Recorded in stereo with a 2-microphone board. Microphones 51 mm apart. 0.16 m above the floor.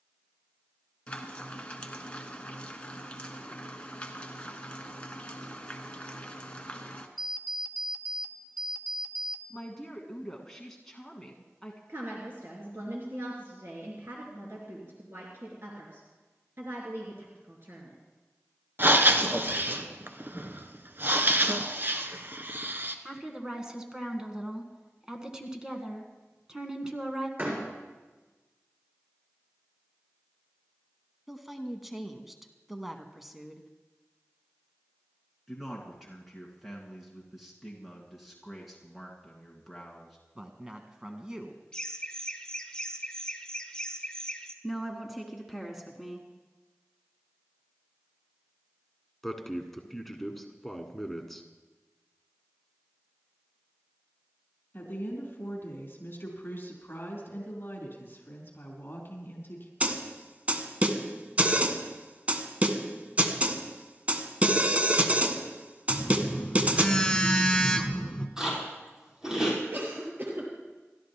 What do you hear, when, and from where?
1.1 s frying: 25° left (ahead or behind), 1.5 m
7.2 s an alarm clock: centre (ahead or behind), 0.6 m
9.5 s a woman speaking: 10° left (ahead or behind), 1.3 m
11.9 s a woman speaking: 60° right (ahead or behind), 3 m
18.8 s breathing: 45° right (ahead or behind), 1.0 m
23.1 s a woman speaking: 15° right (ahead or behind), 1.7 m
27.4 s a door slam: 45° right (ahead or behind), 7 m
31.3 s a woman speaking: 5° right (ahead or behind), 1.1 m
35.5 s a man speaking: centre (ahead or behind), 2 m
40.4 s a man speaking: 15° right (ahead or behind), 1.0 m
41.7 s laughter: 15° left (ahead or behind), 1.6 m
44.6 s a woman speaking: 5° right (ahead or behind), 1.4 m
49.2 s a man speaking: centre (ahead or behind), 1.4 m
54.7 s a woman speaking: 45° left (ahead or behind), 4.5 m
59.8 s a snare drum: 30° right (ahead or behind), 1.0 m
65.9 s a phone buzzing: 15° left (ahead or behind), 1.3 m
68.4 s chewing: 10° right (ahead or behind), 5.5 m
69.7 s a cough: 45° right (ahead or behind), 3 m